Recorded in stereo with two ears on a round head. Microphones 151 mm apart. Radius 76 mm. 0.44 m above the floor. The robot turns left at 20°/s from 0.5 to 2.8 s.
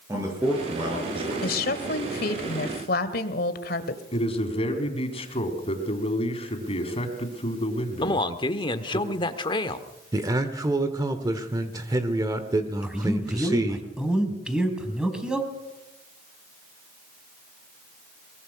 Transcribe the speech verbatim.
On the fourth lounge, his shuffling feet in their flapping old carpets. It is a very neat stroke that the relief should be effected through the window. Come on, Kitty, and show me that trail. The actual accomplishment Henriot did not claim to see. Are you really my own dear Pinocchio?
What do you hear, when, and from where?
0.1 s a man speaking: 20° right (ahead or behind), 7 m; by 1.3 s 35° right (ahead or behind), 7 m
1.4 s a woman speaking: 60° left (ahead or behind), 1.8 m
4.1 s a man speaking: 35° left (ahead or behind), 4 m
8.0 s a man speaking: 30° left (ahead or behind), 1.3 m
10.1 s a man speaking: 20° right (ahead or behind), 1.5 m
12.8 s a man speaking: 5° right (ahead or behind), 4 m